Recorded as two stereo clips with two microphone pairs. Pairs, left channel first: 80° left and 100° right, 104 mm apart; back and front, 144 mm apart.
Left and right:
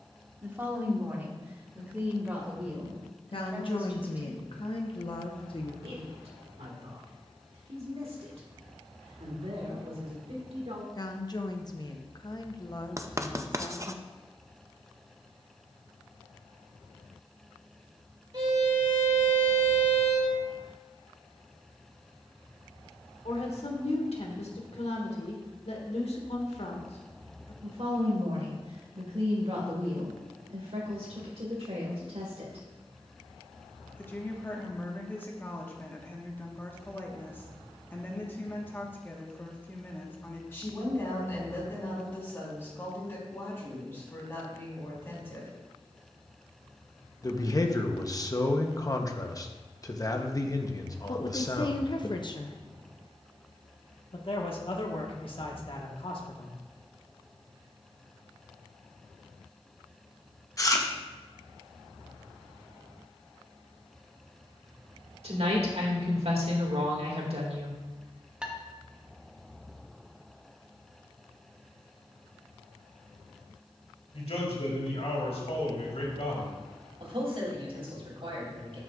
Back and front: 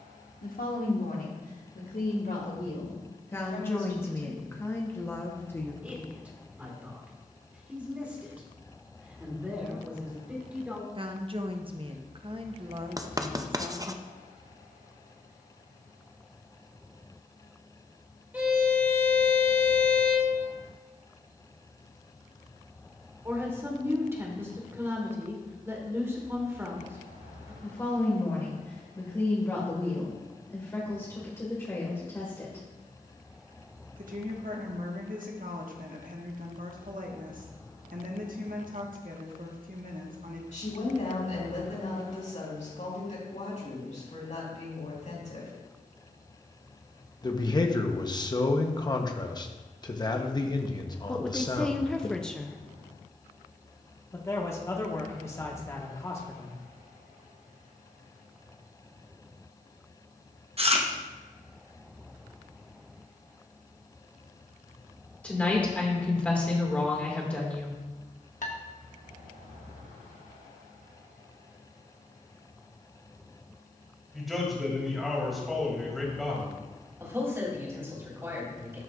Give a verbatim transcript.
The following morning, McLean brought the wheel, found joins me in kind love to you. Idiot, I thought. He's missed it. And there was his fifty dollars. Found joins me in kind love to you. Or had some new tempest of calamity let loose upon France? The following morning, McLean brought the wheel, and Freckles took it to the trail to test it. The junior partner murmured his acknowledgement of Henry Dunbar's politeness, and then the two men talked together for a few minutes on it. She went out and let them out of the sun, scolding the quadroons for not being authentic. Their behavior was so in contrast to that of the Indians on the Sound. What would they say in Herefordshire? But there was other work besides that of the hospital. Tonight I am confessing a wrong I have done you. You judged that in the hours following a great battle. Of wholesale utensils required for the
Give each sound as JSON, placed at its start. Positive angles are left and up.
{"t": 0.4, "sound": "a woman speaking", "azimuth_deg": -165, "distance_m": 1.4}
{"t": 3.3, "sound": "a woman speaking", "azimuth_deg": 110, "distance_m": 0.9}
{"t": 5.8, "sound": "a man speaking", "azimuth_deg": -80, "distance_m": 1.9}
{"t": 10.9, "sound": "a woman speaking", "azimuth_deg": 45, "distance_m": 0.7}
{"t": 13.0, "sound": "writing", "azimuth_deg": -55, "distance_m": 0.5}
{"t": 18.3, "sound": "a violin", "azimuth_deg": -75, "distance_m": 2.0}
{"t": 23.2, "sound": "a woman speaking", "azimuth_deg": 75, "distance_m": 1.4}
{"t": 27.6, "sound": "a woman speaking", "azimuth_deg": -105, "distance_m": 1.7}
{"t": 34.0, "sound": "a woman speaking", "azimuth_deg": 10, "distance_m": 1.4}
{"t": 40.5, "sound": "a woman speaking", "azimuth_deg": 150, "distance_m": 4.0}
{"t": 47.2, "sound": "a man speaking", "azimuth_deg": 130, "distance_m": 0.8}
{"t": 51.1, "sound": "a woman speaking", "azimuth_deg": 105, "distance_m": 0.5}
{"t": 54.1, "sound": "a man speaking", "azimuth_deg": 115, "distance_m": 1.4}
{"t": 60.6, "sound": "chewing", "azimuth_deg": 30, "distance_m": 0.9}
{"t": 65.2, "sound": "a woman speaking", "azimuth_deg": -95, "distance_m": 2.0}
{"t": 68.4, "sound": "dishes clattering", "azimuth_deg": -175, "distance_m": 1.2}
{"t": 74.1, "sound": "a man speaking", "azimuth_deg": 95, "distance_m": 2.5}
{"t": 77.0, "sound": "a man speaking", "azimuth_deg": -70, "distance_m": 3.0}